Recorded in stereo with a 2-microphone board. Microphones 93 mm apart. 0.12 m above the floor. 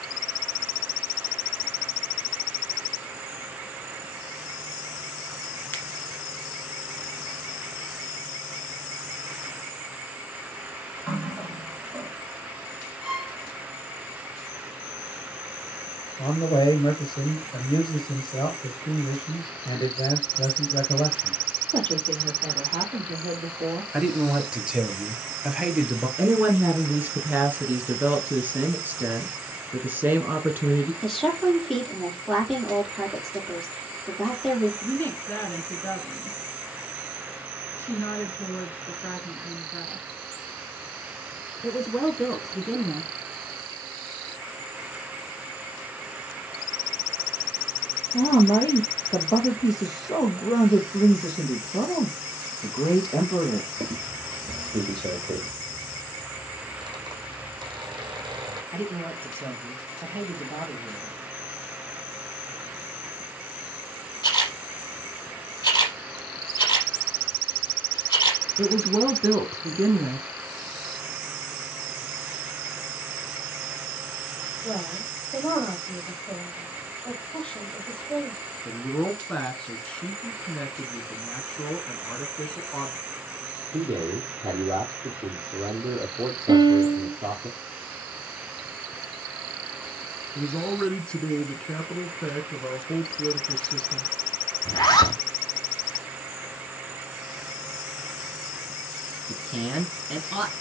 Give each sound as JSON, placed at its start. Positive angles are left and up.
{"t": 5.7, "sound": "a finger snap", "side_deg": 25, "distance_m": 1.7}
{"t": 11.1, "sound": "a running tap", "side_deg": 5, "distance_m": 3.5}
{"t": 13.0, "sound": "a violin", "side_deg": -10, "distance_m": 3.5}
{"t": 16.2, "sound": "a man speaking", "side_deg": 55, "distance_m": 2.5}
{"t": 21.7, "sound": "a woman speaking", "side_deg": -65, "distance_m": 2.5}
{"t": 23.9, "sound": "a man speaking", "side_deg": -10, "distance_m": 1.9}
{"t": 26.2, "sound": "a woman speaking", "side_deg": -20, "distance_m": 1.4}
{"t": 31.0, "sound": "a woman speaking", "side_deg": 0, "distance_m": 3.5}
{"t": 34.8, "sound": "a woman speaking", "side_deg": 25, "distance_m": 1.7}
{"t": 41.6, "sound": "a woman speaking", "side_deg": 0, "distance_m": 1.2}
{"t": 48.1, "sound": "a woman speaking", "side_deg": 35, "distance_m": 2.5}
{"t": 53.8, "sound": "a squeak", "side_deg": -55, "distance_m": 2.5}
{"t": 58.7, "sound": "a man speaking", "side_deg": -25, "distance_m": 2.0}
{"t": 64.2, "sound": "a camera shutter", "side_deg": 50, "distance_m": 3.0}
{"t": 68.6, "sound": "a woman speaking", "side_deg": -30, "distance_m": 1.2}
{"t": 74.6, "sound": "a woman speaking", "side_deg": 10, "distance_m": 3.5}
{"t": 78.7, "sound": "a man speaking", "side_deg": 15, "distance_m": 1.4}
{"t": 83.7, "sound": "a man speaking", "side_deg": -45, "distance_m": 2.5}
{"t": 86.5, "sound": "a piano", "side_deg": -50, "distance_m": 1.0}
{"t": 90.3, "sound": "a man speaking", "side_deg": 10, "distance_m": 1.1}
{"t": 94.7, "sound": "a zipper", "side_deg": 45, "distance_m": 1.2}
{"t": 99.3, "sound": "a man speaking", "side_deg": -5, "distance_m": 1.3}